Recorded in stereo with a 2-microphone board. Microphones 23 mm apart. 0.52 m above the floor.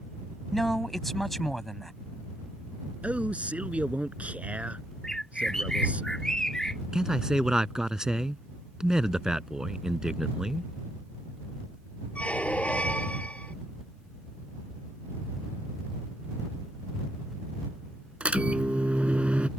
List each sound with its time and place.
0.5 s a man speaking: 5° left (ahead or behind)
3.0 s a man speaking: 75° right (ahead or behind)
5.0 s a bird: 25° left (ahead or behind)
6.9 s a man speaking: 30° right (ahead or behind)
12.2 s a squeak: 75° left (ahead or behind)
18.2 s a microwave: 60° right (ahead or behind)